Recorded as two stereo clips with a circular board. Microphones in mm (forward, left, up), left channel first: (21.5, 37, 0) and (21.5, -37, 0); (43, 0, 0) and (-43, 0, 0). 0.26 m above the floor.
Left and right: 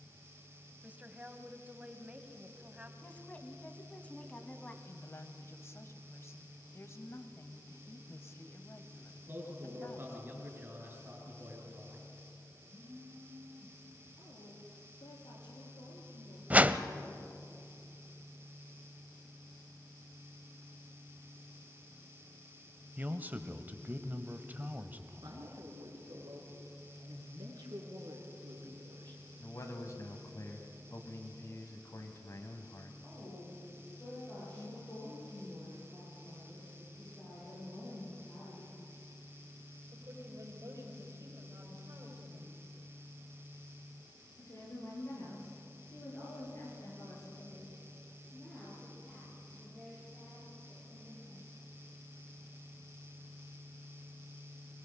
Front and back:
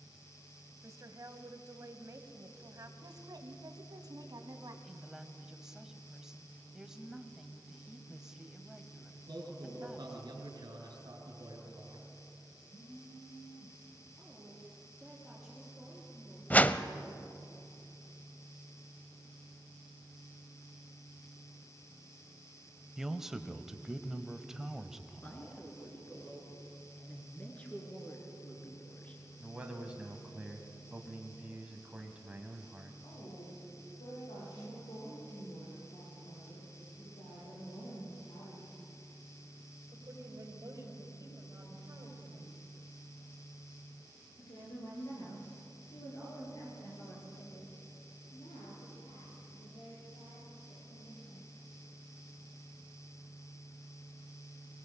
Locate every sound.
0.8 s a woman speaking: 150° right, 1.4 m
3.0 s a woman speaking: 160° left, 1.6 m
4.8 s a woman speaking: 100° left, 1.1 m
9.2 s a man speaking: 150° right, 4 m
12.7 s a phone buzzing: 10° right, 8.5 m
14.2 s a woman speaking: 95° left, 5 m
16.5 s a whoosh: 45° right, 0.6 m
23.0 s a man speaking: 100° right, 0.9 m
25.2 s a man speaking: 70° right, 4 m
29.4 s a man speaking: 110° left, 1.6 m
33.0 s a woman speaking: 25° left, 8 m
39.9 s a woman speaking: 130° right, 5 m
44.4 s a woman speaking: 45° left, 6.5 m
48.3 s a woman speaking: 10° left, 6.5 m